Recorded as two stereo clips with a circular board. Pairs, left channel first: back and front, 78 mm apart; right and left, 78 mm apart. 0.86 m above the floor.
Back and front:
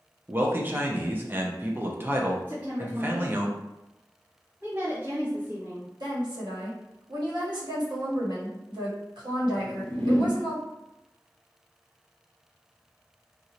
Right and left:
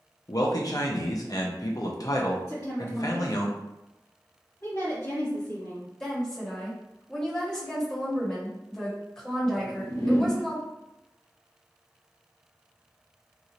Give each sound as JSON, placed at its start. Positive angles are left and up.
{"t": 0.3, "sound": "a man speaking", "azimuth_deg": -60, "distance_m": 0.7}
{"t": 2.5, "sound": "a woman speaking", "azimuth_deg": -65, "distance_m": 1.8}
{"t": 6.0, "sound": "a woman speaking", "azimuth_deg": -10, "distance_m": 1.4}
{"t": 9.6, "sound": "a whoosh", "azimuth_deg": -120, "distance_m": 1.2}